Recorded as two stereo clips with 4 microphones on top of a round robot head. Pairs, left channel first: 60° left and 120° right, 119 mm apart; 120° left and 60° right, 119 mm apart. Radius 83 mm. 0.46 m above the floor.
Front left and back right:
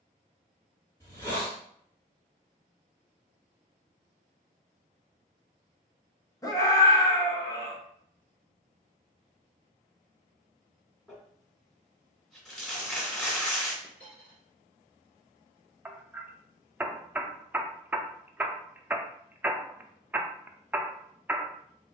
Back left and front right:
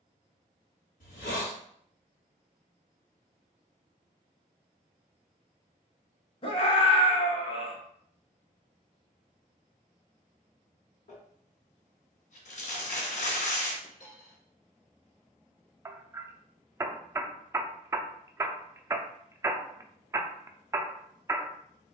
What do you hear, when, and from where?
1.0 s a hiss: 130° left, 1.9 m
6.4 s a scream: 110° left, 1.2 m
11.1 s crumpling: 145° left, 2 m
13.8 s a dropped coin: 140° left, 1.7 m
15.8 s hammering: 65° right, 0.5 m